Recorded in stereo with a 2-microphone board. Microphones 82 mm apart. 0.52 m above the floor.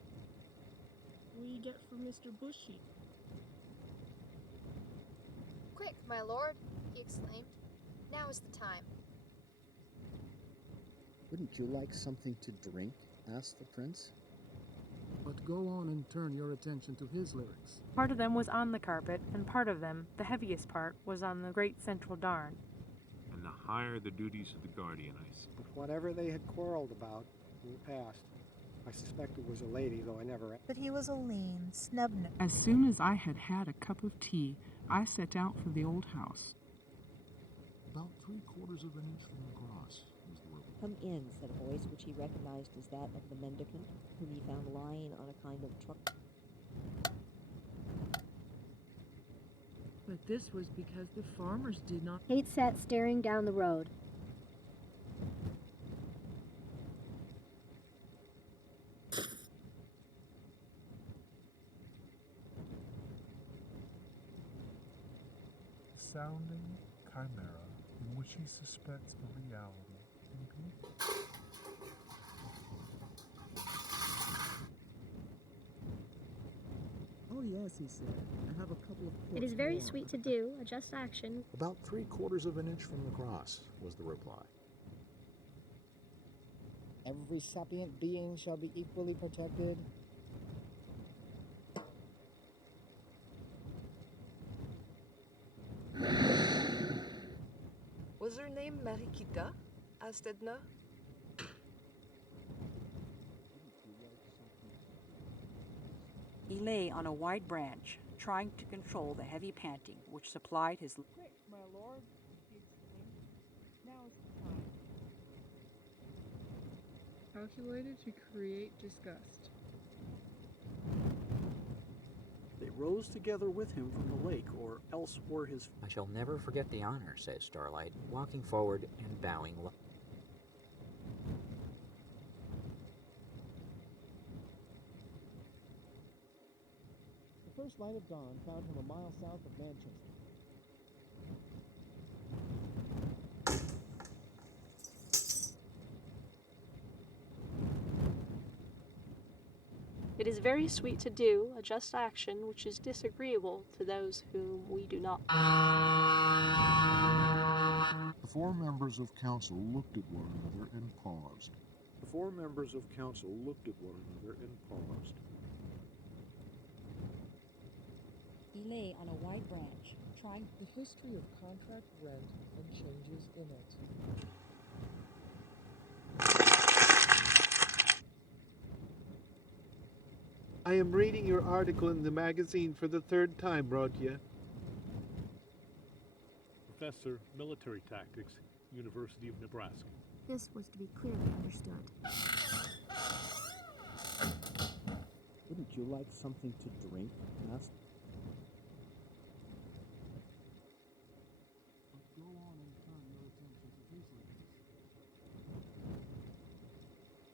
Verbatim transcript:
What do you get for Mister Bushy? Quick, my lord, he exclaimed. Now is the time. Wouldn't you like something to drink? Asked the prince. But go on and turn your attention to his lyrics. Part of them was on the carpet, and part of them, the heaviest part, was on the great central darn. And the higher the duties of the guardian, I see. But whatever they had quarreled about in the past, I suspect it was a lady, though I never... But he was a lean, snub-nosed. As soon as I had had a cup of tea, I set out for the old house. About three quarters of an inch from the cross was the word. Come in, said a voice which he recognized as that of the mendicant, whom he found lying on a kind of truck. But this was because the farmers did not... Kate sat staring down the road. Sounding chimera in which he suspects the reality in people. Oh yes, he said. I have a couple of... It is very more. Sweet to do, a just action. About three quarters of an inch from the cross, was the reply. Every sapient being shall be equally protected. Was her name Marikita? asked Edna. He lay on a wide branch, trying to control the heavy panting which supplied his... Quick, my lord, he exclaimed. Now is the time. Calculated to create disgust. They rose together with him from the lake, or else were his... I shall never forget the honor, said Starlight, walking forward and bowing low. The first light of dawn found him a mile south of Manchester. It is very sweet to do a just action which is disagreeable to those whom we do not. The four members of council looked at one another and paused. The four members of council looked at one another and paused. He lay on a wide branch, trying the history of contract rent and changes in it. I am reading your article in the magazine for the third time, Rodya. Professor, Military Tactics, University of Nebraska. This was to be clearly understood. Wouldn't you like something to drink? asked. Go on and turn your attention to his lyrics.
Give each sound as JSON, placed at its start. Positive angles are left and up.
{"t": 1.3, "sound": "a woman speaking", "side_deg": -80}
{"t": 5.8, "sound": "a woman speaking", "side_deg": 65}
{"t": 11.3, "sound": "a man speaking", "side_deg": -55}
{"t": 15.2, "sound": "a man speaking", "side_deg": -70}
{"t": 18.0, "sound": "a woman speaking", "side_deg": 25}
{"t": 23.3, "sound": "a man speaking", "side_deg": -20}
{"t": 25.6, "sound": "a man speaking", "side_deg": 15}
{"t": 30.7, "sound": "a woman speaking", "side_deg": -35}
{"t": 32.4, "sound": "a woman speaking", "side_deg": 20}
{"t": 37.9, "sound": "a man speaking", "side_deg": 80}
{"t": 40.8, "sound": "a woman speaking", "side_deg": 10}
{"t": 46.1, "sound": "a clunk", "side_deg": 60}
{"t": 50.1, "sound": "a woman speaking", "side_deg": -15}
{"t": 52.3, "sound": "a woman speaking", "side_deg": 20}
{"t": 59.1, "sound": "a gunshot", "side_deg": -70}
{"t": 65.9, "sound": "a man speaking", "side_deg": 25}
{"t": 70.8, "sound": "dishes clattering", "side_deg": -50}
{"t": 77.3, "sound": "a woman speaking", "side_deg": -40}
{"t": 79.3, "sound": "a woman speaking", "side_deg": 15}
{"t": 81.5, "sound": "a man speaking", "side_deg": -45}
{"t": 87.0, "sound": "a man speaking", "side_deg": 70}
{"t": 91.8, "sound": "a snare drum", "side_deg": 75}
{"t": 95.9, "sound": "a whoosh", "side_deg": -60}
{"t": 98.2, "sound": "a woman speaking", "side_deg": -10}
{"t": 101.4, "sound": "a gunshot", "side_deg": -15}
{"t": 103.5, "sound": "a man speaking", "side_deg": 55}
{"t": 106.5, "sound": "a woman speaking", "side_deg": 25}
{"t": 111.1, "sound": "a woman speaking", "side_deg": 20}
{"t": 117.3, "sound": "a woman speaking", "side_deg": -15}
{"t": 122.6, "sound": "a man speaking", "side_deg": 30}
{"t": 125.8, "sound": "a man speaking", "side_deg": -50}
{"t": 137.5, "sound": "a man speaking", "side_deg": 60}
{"t": 143.5, "sound": "keys jangling", "side_deg": -35}
{"t": 150.2, "sound": "a woman speaking", "side_deg": 10}
{"t": 155.3, "sound": "a car horn", "side_deg": 75}
{"t": 158.2, "sound": "a man speaking", "side_deg": -55}
{"t": 162.0, "sound": "a man speaking", "side_deg": -25}
{"t": 168.5, "sound": "a woman speaking", "side_deg": 85}
{"t": 170.6, "sound": "a woman speaking", "side_deg": 80}
{"t": 174.2, "sound": "crumpling", "side_deg": -35}
{"t": 180.7, "sound": "a man speaking", "side_deg": -10}
{"t": 186.7, "sound": "a man speaking", "side_deg": 15}
{"t": 190.3, "sound": "a woman speaking", "side_deg": -35}
{"t": 192.0, "sound": "a cupboard door", "side_deg": 70}
{"t": 195.5, "sound": "a man speaking", "side_deg": 30}
{"t": 201.9, "sound": "a man speaking", "side_deg": -75}